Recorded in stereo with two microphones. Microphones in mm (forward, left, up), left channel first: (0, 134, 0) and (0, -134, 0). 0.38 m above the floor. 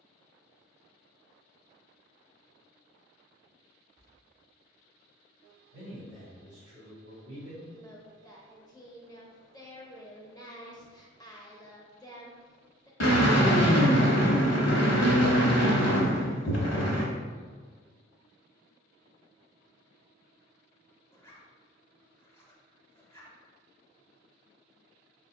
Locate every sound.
4.0 s tearing paper: 15° right (ahead or behind), 1.8 m
5.7 s a man speaking: 25° left (ahead or behind), 1.7 m
7.7 s singing: 15° left (ahead or behind), 0.7 m
13.0 s a drill: 65° left (ahead or behind), 0.9 m
21.1 s a zipper: 10° left (ahead or behind), 0.8 m